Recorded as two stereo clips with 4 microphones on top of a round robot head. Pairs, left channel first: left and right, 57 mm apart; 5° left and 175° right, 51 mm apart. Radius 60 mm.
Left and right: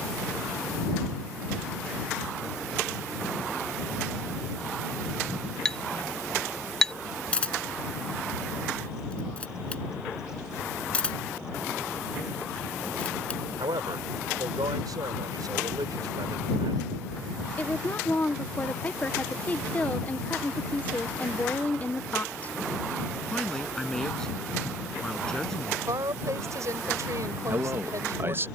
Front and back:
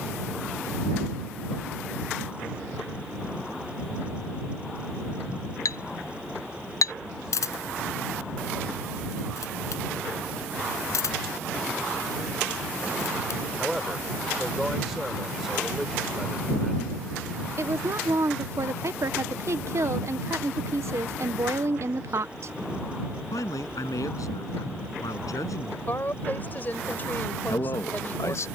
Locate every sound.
5.7 s a clink: 15° left
7.3 s a camera shutter: 20° left
13.6 s a man speaking: 90° right
17.6 s a woman speaking: 155° left
23.3 s a man speaking: 10° left
25.9 s a woman speaking: 60° right
27.5 s a man speaking: 40° right